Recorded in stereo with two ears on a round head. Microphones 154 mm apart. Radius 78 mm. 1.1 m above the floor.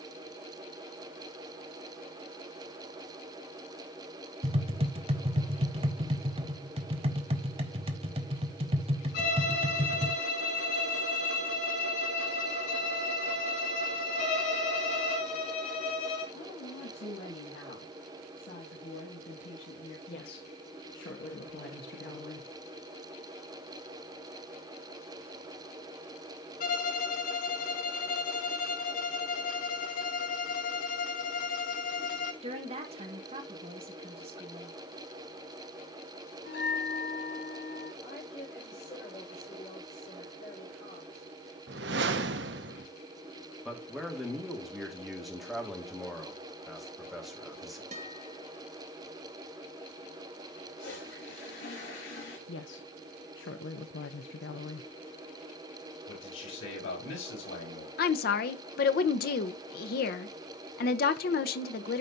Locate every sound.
4.4 s tapping: 35° right (ahead or behind), 0.9 m
9.1 s a violin: 70° left (ahead or behind), 6 m
14.2 s a violin: 40° left (ahead or behind), 3.5 m
16.3 s a woman speaking: 75° left (ahead or behind), 7.5 m
20.1 s a woman speaking: 60° left (ahead or behind), 1.9 m
26.6 s a violin: 50° left (ahead or behind), 1.1 m
32.4 s a woman speaking: 35° right (ahead or behind), 1.4 m
36.5 s a bell: 80° left, 7.5 m
38.0 s a woman speaking: 55° left (ahead or behind), 3.5 m
41.7 s a whoosh: 70° right (ahead or behind), 0.7 m
43.6 s a man speaking: centre (ahead or behind), 1.9 m
47.9 s a guitar: 40° right (ahead or behind), 1.8 m
50.8 s a toilet flushing: 85° left, 6.5 m
52.5 s a woman speaking: 70° left (ahead or behind), 0.8 m
56.1 s a man speaking: 90° left, 5 m
58.0 s a woman speaking: 60° left (ahead or behind), 0.8 m